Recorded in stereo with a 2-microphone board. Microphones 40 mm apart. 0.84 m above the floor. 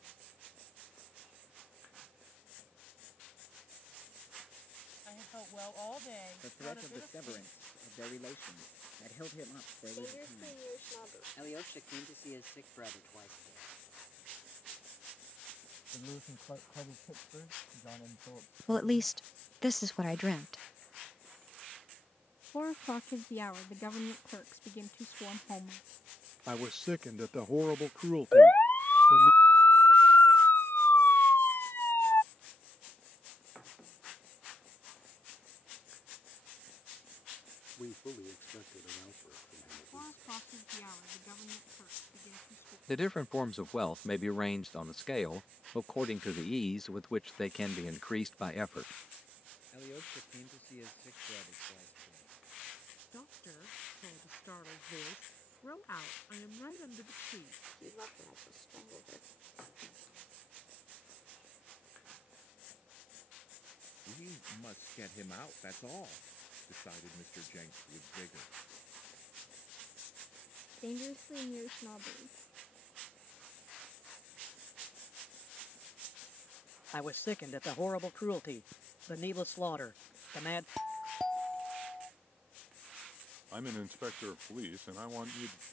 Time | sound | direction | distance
5.0 | a woman speaking | 35° left (ahead or behind) | ?
6.4 | a man speaking | 65° left (ahead or behind) | ?
10.0 | a woman speaking | 60° left (ahead or behind) | ?
11.4 | a man speaking | 70° left (ahead or behind) | ?
15.9 | a man speaking | 70° left (ahead or behind) | ?
18.7 | a woman speaking | centre (ahead or behind) | ?
22.5 | a woman speaking | 70° left (ahead or behind) | ?
26.5 | a man speaking | 15° right (ahead or behind) | ?
28.3 | a siren | 40° left (ahead or behind) | ?
37.8 | a man speaking | 70° left (ahead or behind) | ?
39.9 | a woman speaking | 85° left | ?
42.9 | a man speaking | 10° left (ahead or behind) | ?
49.7 | a man speaking | 45° left (ahead or behind) | ?
53.1 | a woman speaking | 80° left | ?
57.7 | a woman speaking | 5° left (ahead or behind) | ?
64.1 | a man speaking | 70° left (ahead or behind) | ?
70.8 | a woman speaking | 10° left (ahead or behind) | ?
76.9 | a man speaking | 60° left (ahead or behind) | ?
80.8 | a doorbell | 5° left (ahead or behind) | ?
83.5 | a man speaking | 45° right (ahead or behind) | ?